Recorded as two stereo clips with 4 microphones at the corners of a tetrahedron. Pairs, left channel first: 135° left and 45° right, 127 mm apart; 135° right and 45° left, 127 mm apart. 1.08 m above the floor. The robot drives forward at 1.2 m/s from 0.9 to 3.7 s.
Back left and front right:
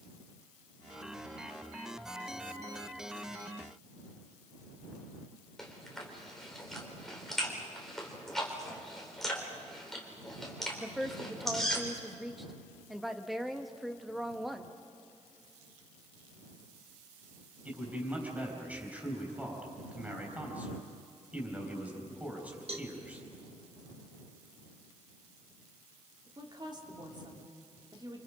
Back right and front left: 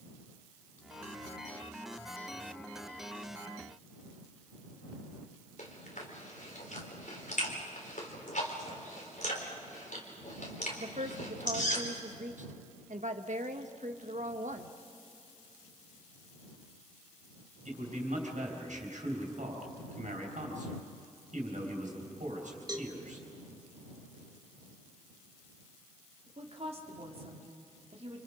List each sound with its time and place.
5.6 s chewing: 135° right, 4 m
10.8 s a woman speaking: 45° left, 1.5 m
17.6 s a man speaking: 35° left, 5.5 m
22.7 s a cowbell: 10° right, 1.9 m
26.3 s a woman speaking: 10° left, 3 m